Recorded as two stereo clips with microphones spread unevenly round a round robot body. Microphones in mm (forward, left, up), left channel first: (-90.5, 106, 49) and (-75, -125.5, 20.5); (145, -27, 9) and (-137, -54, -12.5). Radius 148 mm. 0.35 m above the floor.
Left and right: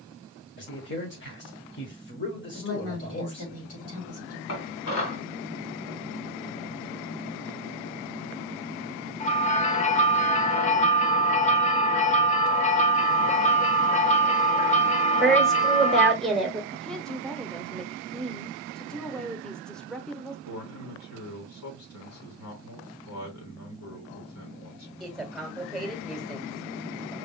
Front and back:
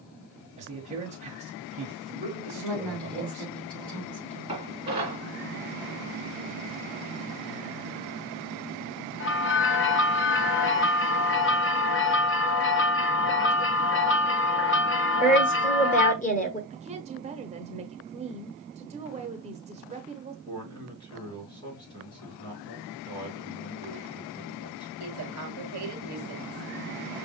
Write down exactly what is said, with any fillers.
As the appearance passed, he threw the stone at the horse. Birds flew about in it. We can't do better than to make it clean, to do away with these disreputable... For an immaterial substance is not multiplied in number. It's a complicated nuisance.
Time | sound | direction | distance
0.6 | a man speaking | 125° left | 1.4 m
2.5 | a woman speaking | 95° left | 2.5 m
4.5 | dishes clattering | 115° left | 3 m
9.2 | a bell | 35° left | 0.5 m
15.1 | a woman speaking | 10° right | 1.2 m
16.7 | a woman speaking | 170° right | 0.9 m
20.4 | a man speaking | 80° left | 3.5 m
25.0 | a woman speaking | 170° right | 2.5 m